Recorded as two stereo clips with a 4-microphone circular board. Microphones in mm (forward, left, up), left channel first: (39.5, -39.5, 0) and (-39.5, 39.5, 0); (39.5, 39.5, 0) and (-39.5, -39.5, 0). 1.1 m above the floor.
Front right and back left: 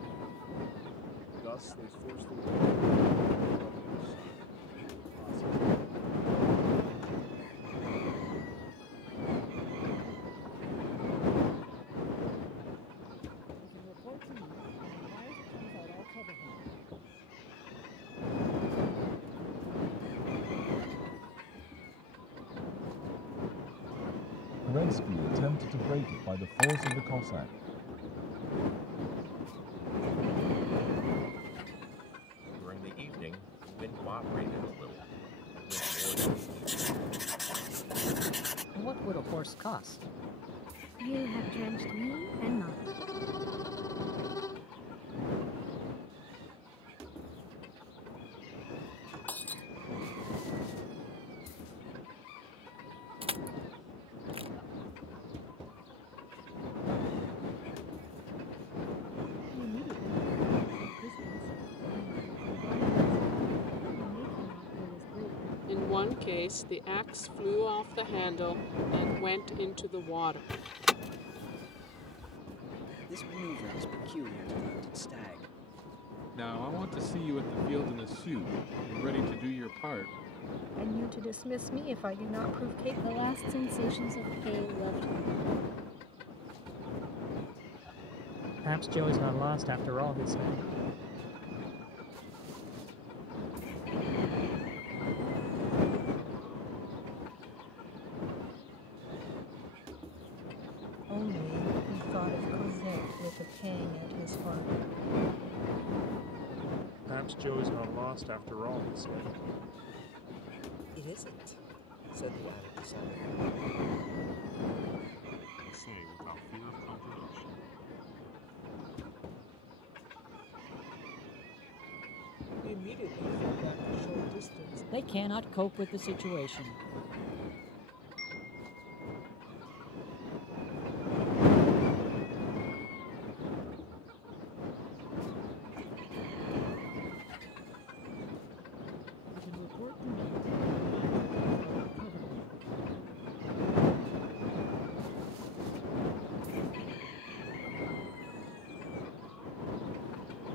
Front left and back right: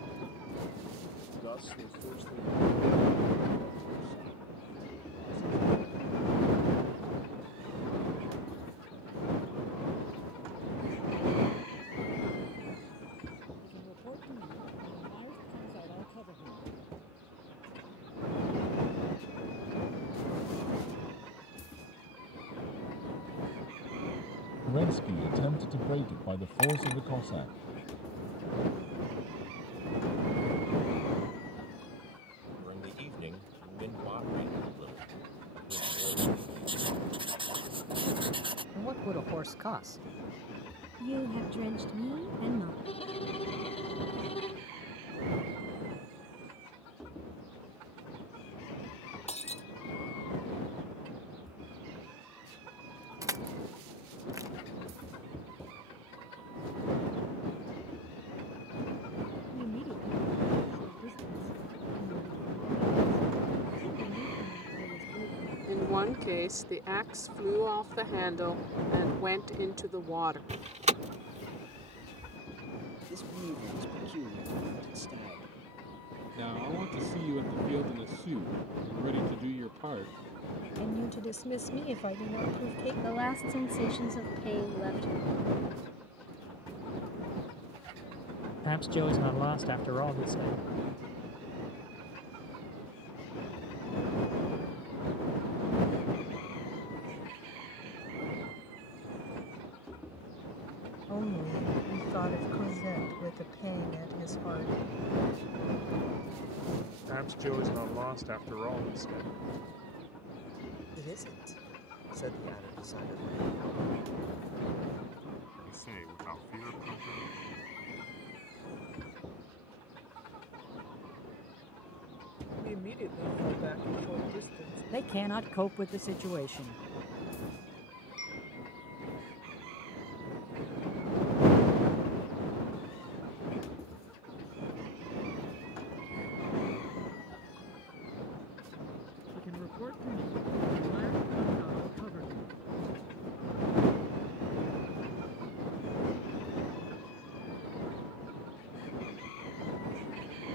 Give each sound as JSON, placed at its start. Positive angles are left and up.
{"t": 1.4, "sound": "a man speaking", "azimuth_deg": 5}
{"t": 13.6, "sound": "a man speaking", "azimuth_deg": 10}
{"t": 24.7, "sound": "a man speaking", "azimuth_deg": 80}
{"t": 26.6, "sound": "a clink", "azimuth_deg": 50}
{"t": 32.6, "sound": "a man speaking", "azimuth_deg": -125}
{"t": 35.7, "sound": "writing", "azimuth_deg": -135}
{"t": 38.8, "sound": "a man speaking", "azimuth_deg": -85}
{"t": 41.0, "sound": "a woman speaking", "azimuth_deg": -120}
{"t": 42.9, "sound": "a violin", "azimuth_deg": 15}
{"t": 49.3, "sound": "breaking glass", "azimuth_deg": 30}
{"t": 53.2, "sound": "crushing", "azimuth_deg": 165}
{"t": 59.5, "sound": "a woman speaking", "azimuth_deg": 25}
{"t": 65.7, "sound": "a woman speaking", "azimuth_deg": -75}
{"t": 70.5, "sound": "a door slam", "azimuth_deg": -140}
{"t": 73.1, "sound": "a man speaking", "azimuth_deg": -135}
{"t": 76.3, "sound": "a man speaking", "azimuth_deg": -135}
{"t": 80.8, "sound": "a woman speaking", "azimuth_deg": 55}
{"t": 83.0, "sound": "a woman speaking", "azimuth_deg": -40}
{"t": 88.6, "sound": "a man speaking", "azimuth_deg": 85}
{"t": 101.1, "sound": "a woman speaking", "azimuth_deg": 105}
{"t": 107.1, "sound": "a man speaking", "azimuth_deg": 170}
{"t": 111.0, "sound": "a man speaking", "azimuth_deg": -10}
{"t": 115.7, "sound": "a man speaking", "azimuth_deg": -25}
{"t": 122.6, "sound": "a woman speaking", "azimuth_deg": -30}
{"t": 124.9, "sound": "a man speaking", "azimuth_deg": -20}
{"t": 128.2, "sound": "a chime", "azimuth_deg": 40}
{"t": 139.3, "sound": "a man speaking", "azimuth_deg": -35}